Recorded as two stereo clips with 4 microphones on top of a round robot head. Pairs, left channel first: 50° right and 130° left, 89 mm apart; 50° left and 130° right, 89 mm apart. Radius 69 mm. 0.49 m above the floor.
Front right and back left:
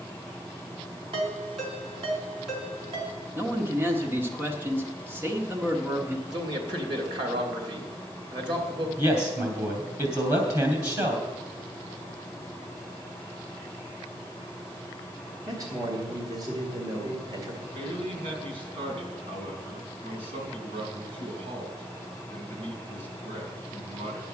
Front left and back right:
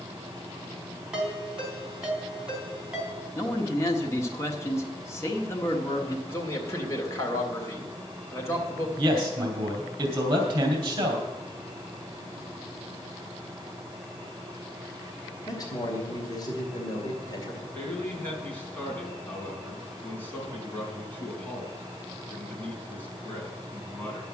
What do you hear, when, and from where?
1.1 s a ringtone: 150° left, 3.5 m
3.4 s a man speaking: 80° left, 1.5 m
6.3 s a man speaking: 105° left, 3 m
9.0 s a man speaking: straight behind, 2.5 m
15.5 s a man speaking: 90° left, 2.5 m
17.7 s a man speaking: 120° left, 4 m